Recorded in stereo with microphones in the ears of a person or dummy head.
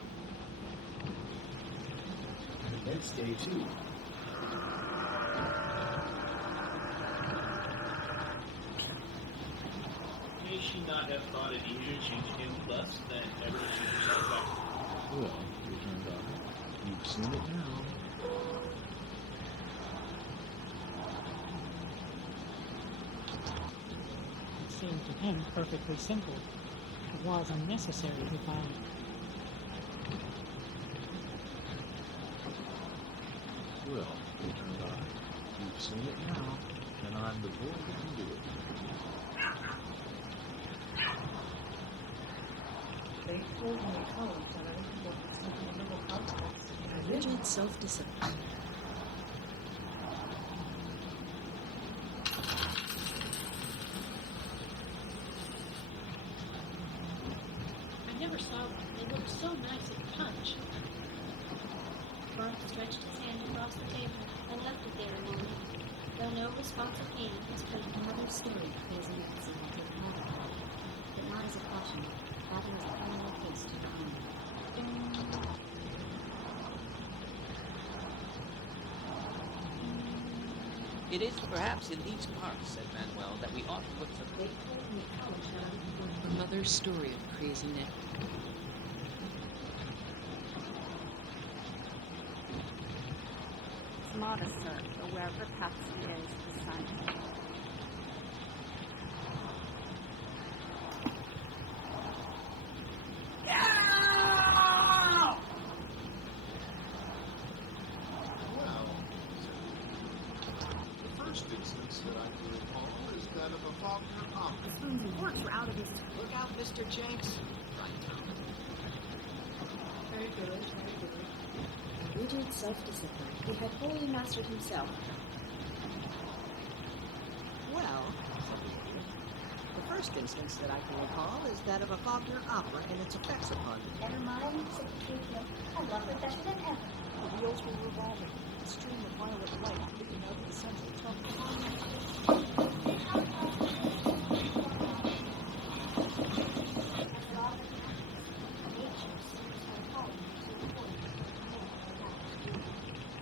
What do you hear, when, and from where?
2.6 s a man speaking: 35° left (ahead or behind), 5.5 m; by 3.8 s 45° left (ahead or behind), 4 m
4.2 s a squeak: 15° left (ahead or behind), 4 m
8.8 s whispering: 10° left (ahead or behind), 0.5 m
10.4 s a man speaking: 40° left (ahead or behind), 4.5 m
13.4 s a whoosh: 35° left (ahead or behind), 0.9 m
15.1 s a man speaking: 5° right (ahead or behind), 1.1 m
18.2 s a piano: 10° left (ahead or behind), 4.5 m
24.6 s a man speaking: 30° left (ahead or behind), 0.5 m
33.8 s a man speaking: 5° left (ahead or behind), 1.5 m
39.4 s an explosion: 10° left (ahead or behind), 3.5 m
43.3 s a woman speaking: 15° left (ahead or behind), 5.5 m
46.9 s a woman speaking: 75° right (ahead or behind), 0.9 m
48.2 s knocking: centre (ahead or behind), 8 m
52.2 s a dropped coin: 60° left (ahead or behind), 2.5 m
58.1 s a woman speaking: 35° left (ahead or behind), 2.5 m
62.3 s a woman speaking: 35° right (ahead or behind), 3 m
67.9 s a woman speaking: 70° right (ahead or behind), 1.7 m
74.8 s a violin: 75° left (ahead or behind), 3 m
81.1 s a man speaking: 5° right (ahead or behind), 0.7 m
84.4 s a woman speaking: 60° left (ahead or behind), 3 m
86.2 s a woman speaking: 55° right (ahead or behind), 0.8 m
94.0 s a woman speaking: 15° left (ahead or behind), 0.6 m
97.1 s a cupboard door: 10° right (ahead or behind), 0.7 m
100.9 s a splash: 15° right (ahead or behind), 0.9 m
103.4 s a scream: 10° left (ahead or behind), 9.5 m
108.5 s a man speaking: 70° left (ahead or behind), 1.5 m
114.6 s a woman speaking: 15° right (ahead or behind), 1.3 m
116.1 s a man speaking: 25° left (ahead or behind), 1.5 m
120.1 s a woman speaking: 25° left (ahead or behind), 6.5 m
122.0 s a woman speaking: 20° left (ahead or behind), 2 m
127.7 s a man speaking: 75° right (ahead or behind), 0.6 m
134.0 s a woman speaking: centre (ahead or behind), 9.5 m
137.2 s a woman speaking: 30° right (ahead or behind), 0.5 m
141.2 s knocking: 5° right (ahead or behind), 6.5 m
147.1 s a woman speaking: 25° left (ahead or behind), 9 m